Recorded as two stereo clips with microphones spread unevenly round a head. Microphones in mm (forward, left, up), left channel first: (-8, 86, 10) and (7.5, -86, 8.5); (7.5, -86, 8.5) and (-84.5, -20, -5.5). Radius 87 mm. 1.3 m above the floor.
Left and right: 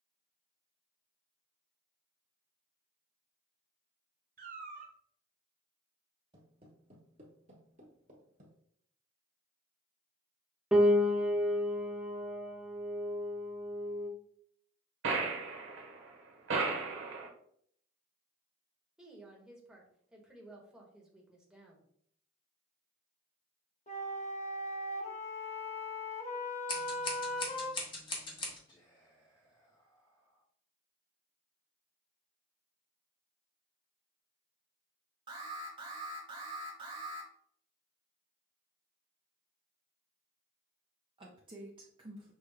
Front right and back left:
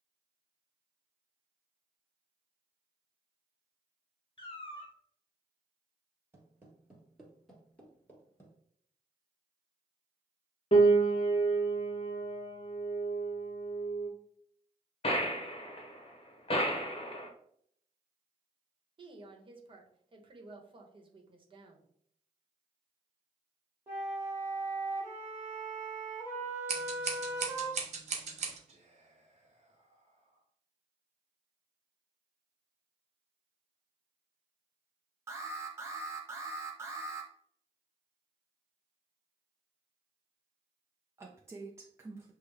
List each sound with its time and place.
4.4 s a cat meowing: 60° right, 1.2 m
6.3 s footsteps: 145° right, 1.9 m; by 8.6 s 75° right, 1.6 m
10.7 s a piano: straight ahead, 0.6 m
15.0 s a gunshot: 75° right, 0.9 m
19.0 s a woman speaking: 170° right, 1.1 m
23.9 s a flute: 70° left, 1.0 m
26.7 s scissors: 155° left, 1.1 m
28.7 s whispering: 160° left, 0.8 m
35.3 s an alarm: 150° right, 1.4 m
41.2 s a woman speaking: 150° right, 0.7 m